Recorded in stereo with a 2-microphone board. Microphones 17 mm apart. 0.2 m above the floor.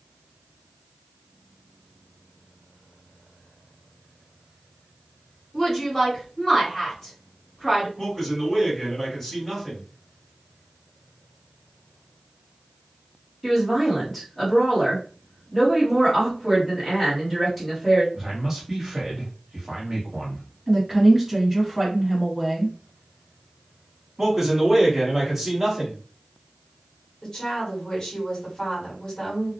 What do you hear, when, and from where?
5.5 s a woman speaking: 5° left (ahead or behind), 1.6 m
8.0 s a man speaking: centre (ahead or behind), 1.8 m
13.4 s a woman speaking: 10° left (ahead or behind), 1.2 m
18.1 s a man speaking: 15° right (ahead or behind), 1.0 m
20.7 s a woman speaking: 25° right (ahead or behind), 1.4 m
24.2 s a man speaking: 25° right (ahead or behind), 1.3 m
27.2 s a woman speaking: 35° left (ahead or behind), 1.4 m